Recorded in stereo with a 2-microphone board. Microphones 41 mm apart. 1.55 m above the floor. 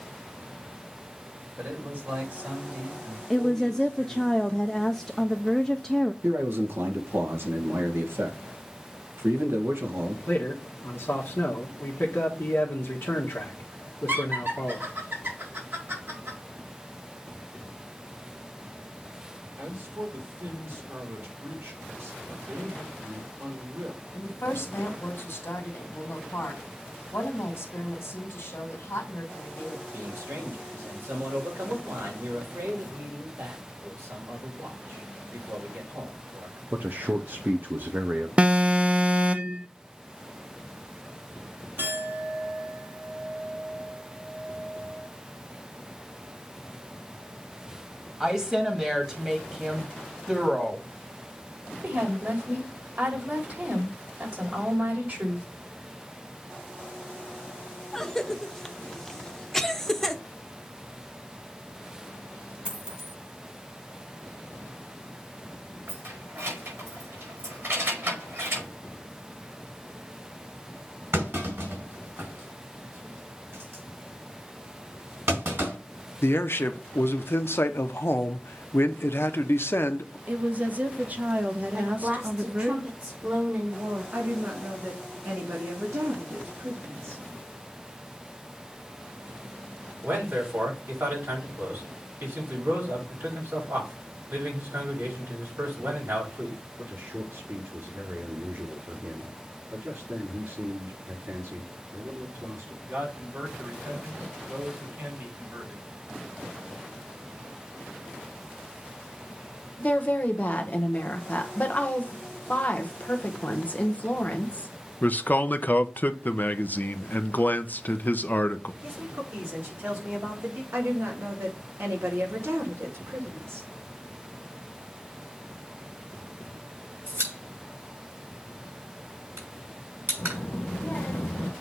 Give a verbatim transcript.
But it was like some It was as if a child had asked on the verge of terror. Here I was inclined to pause and admire the effect. For even to Wichita. Later, on soft snow, we picked up E. Evans' return track, which we're now following. As for the thin scarlet breech ice, they have been unreal. When the first vamp works were started at Bullard Park, one of my experiments seemed to show that hot nerve ideas being strangers and somewhat overcome with wine, we're afraid of leaving back for some other watch before we get home. What a short speech was very... I sent him there to make him thorough. If he hadn't left me, I'd have left him. That's an almighty truth. The airship was within sight of home when it had to descend. It was as if a child had and asked on the verge. Trumpets blown in war. I did not know that anybody ever died with Prudence. When, therefore, he thought it time to close, he simply rose up and took himself off, leaving his congregation to disperse when and how it pleased. What a short speech was very unusual for him. But just then he seemed, I fancy, a little exhausted. God convert to repentance those who can be converted. They're very bad in America, but I have five perfect ones in Florence. Raskolnikov took the magazine and glanced at his article. Gives me cookies and she tells me about the deep. I did not know that anybody ever doubted its privilege.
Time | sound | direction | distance
1.6 | a man speaking | 45° right (ahead or behind) | 3 m
3.3 | a woman speaking | 5° left (ahead or behind) | 0.6 m
6.2 | a man speaking | 70° right (ahead or behind) | 2.0 m
10.3 | a man speaking | 70° left (ahead or behind) | 1.4 m
14.1 | laughter | 55° right (ahead or behind) | 3.5 m
19.6 | a man speaking | 70° right (ahead or behind) | 4 m
24.1 | a woman speaking | 75° left (ahead or behind) | 2 m
29.9 | a man speaking | 75° right (ahead or behind) | 3 m
36.7 | a man speaking | 55° right (ahead or behind) | 0.6 m
38.4 | an alarm | 30° right (ahead or behind) | 0.7 m
41.8 | a clink | 60° right (ahead or behind) | 1.7 m
48.2 | a woman speaking | 15° right (ahead or behind) | 1.8 m
51.8 | a woman speaking | 45° right (ahead or behind) | 3.5 m
57.9 | a cough | 10° left (ahead or behind) | 0.9 m
62.6 | a dropped coin | 30° right (ahead or behind) | 2 m
65.9 | keys jangling | 65° right (ahead or behind) | 5 m
71.1 | a clunk | 65° right (ahead or behind) | 4 m
76.2 | a man speaking | 70° left (ahead or behind) | 0.8 m
80.3 | a woman speaking | 45° right (ahead or behind) | 1.1 m
81.7 | a woman speaking | 45° right (ahead or behind) | 2.5 m
84.1 | a woman speaking | 70° right (ahead or behind) | 3 m
90.0 | a man speaking | 65° right (ahead or behind) | 5 m
96.8 | a man speaking | 65° right (ahead or behind) | 4 m
102.9 | a man speaking | 45° right (ahead or behind) | 4.5 m
109.8 | a woman speaking | 35° left (ahead or behind) | 1.3 m
115.0 | a man speaking | 45° left (ahead or behind) | 0.6 m
118.8 | a man speaking | 50° right (ahead or behind) | 5 m
120.7 | a woman speaking | 85° right | 2.5 m
127.1 | a pop | 60° right (ahead or behind) | 5.5 m
130.2 | a child speaking | 55° left (ahead or behind) | 0.7 m